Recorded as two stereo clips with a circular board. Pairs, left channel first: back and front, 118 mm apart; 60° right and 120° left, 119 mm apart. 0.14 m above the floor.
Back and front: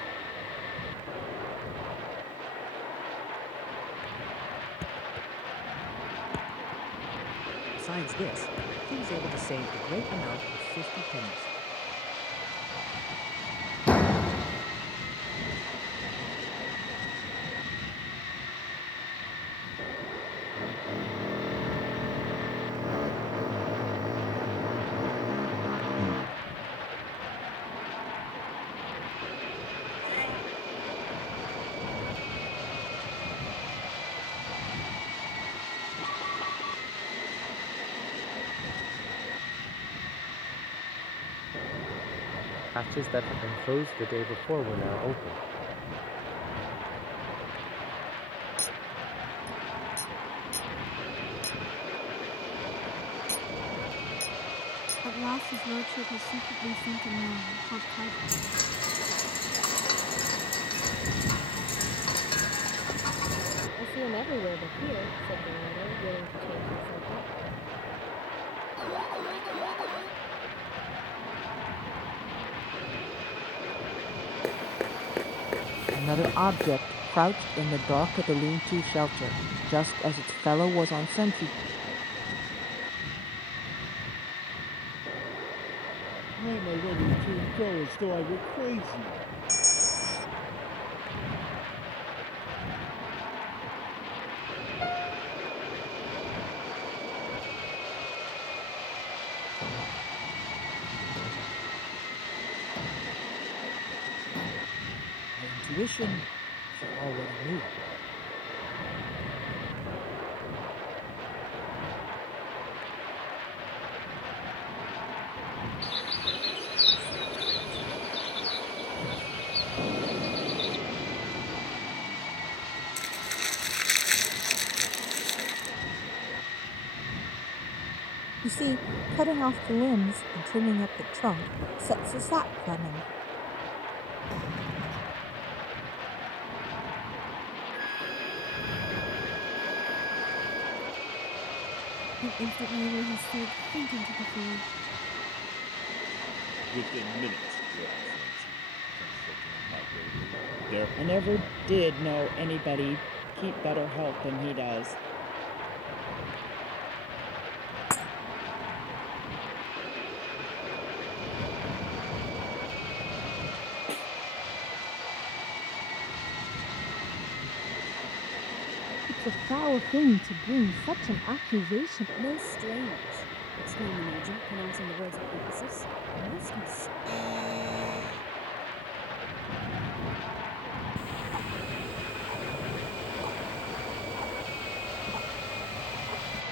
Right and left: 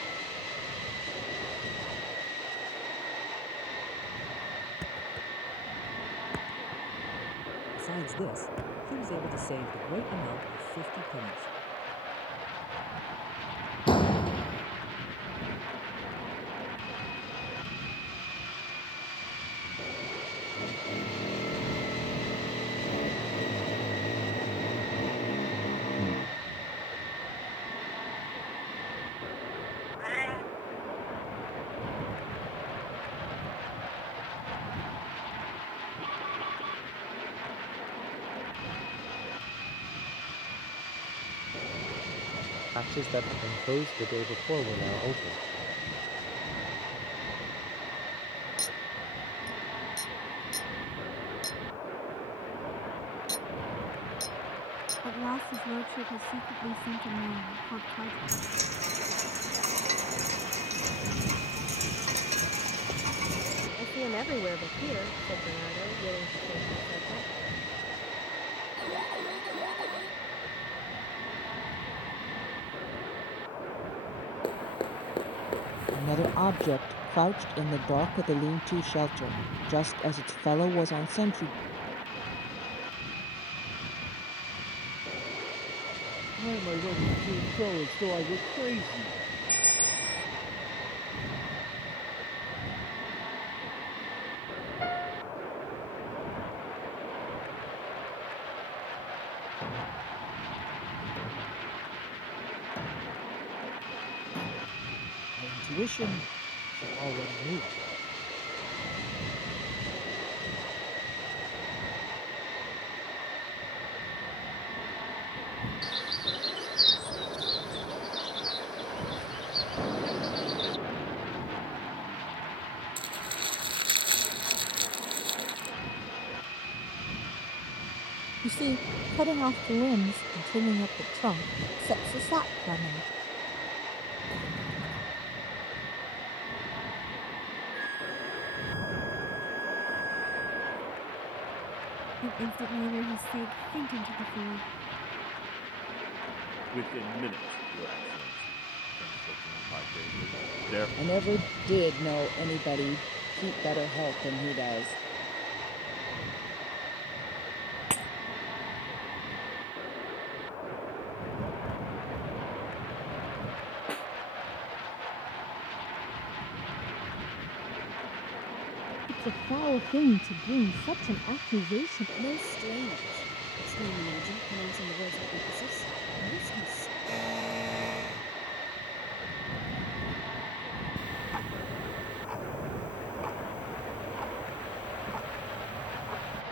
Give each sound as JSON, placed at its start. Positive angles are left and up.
{"t": 4.8, "sound": "a thud", "azimuth_deg": -150}
{"t": 7.8, "sound": "a man speaking", "azimuth_deg": -95}
{"t": 13.9, "sound": "a door slam", "azimuth_deg": -105}
{"t": 20.5, "sound": "a drill", "azimuth_deg": -60}
{"t": 26.0, "sound": "breathing", "azimuth_deg": 60}
{"t": 30.0, "sound": "a cat meowing", "azimuth_deg": 30}
{"t": 36.0, "sound": "an alarm", "azimuth_deg": 140}
{"t": 42.8, "sound": "a man speaking", "azimuth_deg": 75}
{"t": 48.6, "sound": "a clink", "azimuth_deg": -110}
{"t": 55.0, "sound": "a woman speaking", "azimuth_deg": -90}
{"t": 58.3, "sound": "a chime", "azimuth_deg": 140}
{"t": 63.8, "sound": "a woman speaking", "azimuth_deg": -140}
{"t": 68.8, "sound": "an alarm", "azimuth_deg": 80}
{"t": 74.4, "sound": "dripping", "azimuth_deg": -90}
{"t": 75.9, "sound": "a woman speaking", "azimuth_deg": -75}
{"t": 86.4, "sound": "a man speaking", "azimuth_deg": -160}
{"t": 89.5, "sound": "a bell", "azimuth_deg": -5}
{"t": 94.8, "sound": "a piano", "azimuth_deg": -120}
{"t": 99.6, "sound": "a thud", "azimuth_deg": -135}
{"t": 105.4, "sound": "a man speaking", "azimuth_deg": -140}
{"t": 115.8, "sound": "a bird", "azimuth_deg": -155}
{"t": 119.8, "sound": "an explosion", "azimuth_deg": 30}
{"t": 123.0, "sound": "crumpling", "azimuth_deg": 95}
{"t": 128.4, "sound": "a woman speaking", "azimuth_deg": 65}
{"t": 134.3, "sound": "a sliding door", "azimuth_deg": 50}
{"t": 137.7, "sound": "a flute", "azimuth_deg": 55}
{"t": 142.2, "sound": "a woman speaking", "azimuth_deg": -25}
{"t": 146.7, "sound": "a man speaking", "azimuth_deg": 15}
{"t": 151.0, "sound": "a woman speaking", "azimuth_deg": -15}
{"t": 157.9, "sound": "breaking glass", "azimuth_deg": 115}
{"t": 163.9, "sound": "a snare drum", "azimuth_deg": 20}
{"t": 169.1, "sound": "a woman speaking", "azimuth_deg": -55}
{"t": 172.2, "sound": "a woman speaking", "azimuth_deg": -70}
{"t": 177.1, "sound": "a buzzer", "azimuth_deg": 30}
{"t": 181.0, "sound": "ticking", "azimuth_deg": 40}